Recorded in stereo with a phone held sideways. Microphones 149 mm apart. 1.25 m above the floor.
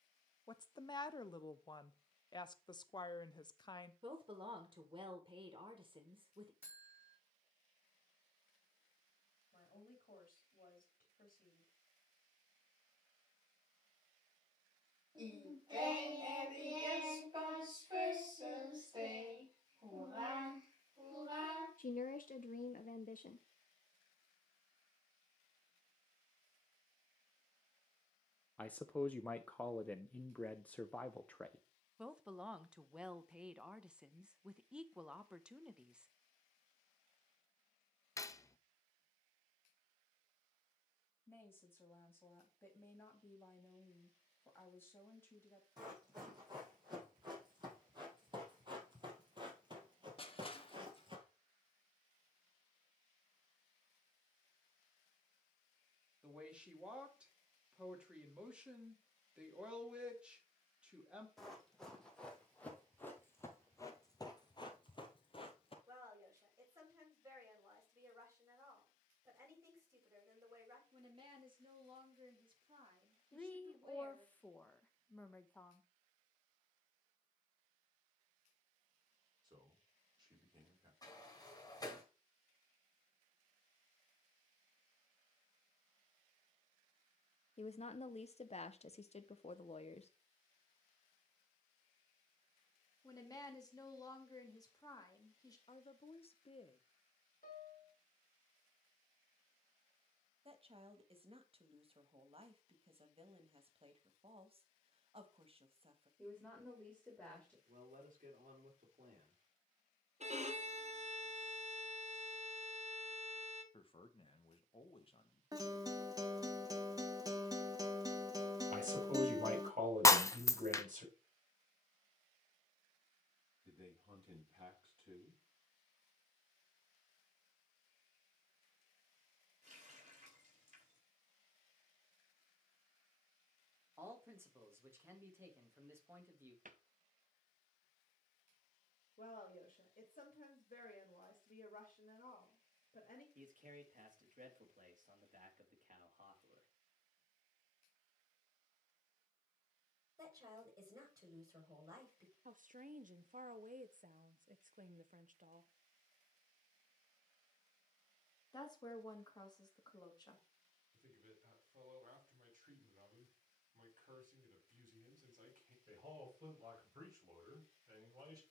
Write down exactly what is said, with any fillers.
"What's the matter, little one?" asked the squire in his kind. "Both belong to well-paid artisans with..." My only course was to proceed. Iedereen er die is pas Christmas Day. Hoera, hoera. She nourished a dream of ambition. I suppose you might call it an inbred survival trait. Both belong to well-paid artisans with equal opportunities. "Nay," said Sir Lancelot, "that may not be by no means, for I was so entreated at..." The way she walked, poetry in motion, the oil witch, to emp... Well, Alyosha, it's sometimes very unwise to be a Russian at all. But anything stupider than the way Russian... When a man is no longer in his prime... Three or four, murmured Thong. So, she became a captain. He was not in the least abashed as he stood before the lawyers. When a man is no longer in his prime, he... Are the boys big? That child is not to lose her whole life because a villain has played her false. Of course she'll suffer. He was not in the least abashed. Well, let us get on with the plan. Sir Ferdinand was always on... I suppose you might call it an inbred sur... Did they hunt in packs too? All principles which can be taken from this point of view. Well, Alyosha, it's sometimes very unwise to be a Russian at all, but any... He is carried past a dreadful place on the back of the cow Hoffler. That child is not to lose her whole life. How strange and far away it sounds, exclaimed the French doll. That's where one crosses the Kolocha. Think of it, that fellow after my treatment of him, my cursing and abusing him since I came. They haul a flintlock and breech loader, and he lies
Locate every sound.
0.5 s a woman speaking: 30° left (ahead or behind), 0.5 m
4.0 s a woman speaking: 30° right (ahead or behind), 1.3 m
6.6 s a buzzer: 15° right (ahead or behind), 4.5 m
9.5 s a woman speaking: 75° left (ahead or behind), 3 m
15.2 s singing: 30° right (ahead or behind), 3 m
21.8 s a woman speaking: 70° left (ahead or behind), 0.5 m
28.6 s a man speaking: 10° left (ahead or behind), 0.5 m
32.0 s a woman speaking: 5° right (ahead or behind), 0.7 m
38.2 s cutlery clinking: 20° left (ahead or behind), 0.6 m
41.3 s a woman speaking: 15° left (ahead or behind), 2.5 m
45.8 s running footsteps: 30° right (ahead or behind), 4 m; by 51.2 s 35° right (ahead or behind), 1.7 m
50.2 s crushing: 40° left (ahead or behind), 1.0 m
56.2 s a woman speaking: 5° right (ahead or behind), 2.5 m
61.4 s running footsteps: centre (ahead or behind), 2.5 m; by 65.8 s 40° left (ahead or behind), 1.6 m
65.9 s a woman speaking: 25° right (ahead or behind), 5 m
70.9 s a woman speaking: 35° right (ahead or behind), 2.5 m
73.3 s a woman speaking: 10° left (ahead or behind), 1.0 m
79.4 s a man speaking: 30° right (ahead or behind), 4 m
81.0 s a sliding door: 25° left (ahead or behind), 2.5 m
87.6 s a woman speaking: 45° left (ahead or behind), 0.8 m
93.0 s a woman speaking: 25° left (ahead or behind), 1.8 m
95.7 s a woman speaking: 40° left (ahead or behind), 0.8 m
97.4 s a piano: 70° left (ahead or behind), 2.5 m
100.5 s a woman speaking: 40° right (ahead or behind), 1.4 m
106.2 s a woman speaking: centre (ahead or behind), 3 m
107.7 s a man speaking: 60° right (ahead or behind), 3 m
110.2 s a violin: 50° right (ahead or behind), 1.1 m
113.7 s a man speaking: 40° left (ahead or behind), 1.3 m
115.5 s a guitar: 25° right (ahead or behind), 0.8 m
118.7 s a man speaking: 60° right (ahead or behind), 4 m
120.0 s breaking glass: 20° left (ahead or behind), 0.6 m
123.6 s a man speaking: 35° right (ahead or behind), 5 m
129.6 s a running tap: 55° right (ahead or behind), 3.5 m
134.0 s a man speaking: 15° right (ahead or behind), 2 m
136.7 s a cupboard door: 65° right (ahead or behind), 0.7 m
139.2 s a woman speaking: 80° left, 2 m
143.3 s a man speaking: 60° right (ahead or behind), 1.8 m
150.2 s a woman speaking: 25° right (ahead or behind), 6.5 m
152.4 s a woman speaking: 65° right (ahead or behind), 0.6 m
158.5 s a woman speaking: 30° left (ahead or behind), 1.9 m
160.9 s a man speaking: 65° right (ahead or behind), 4 m
165.9 s a man speaking: 25° right (ahead or behind), 6 m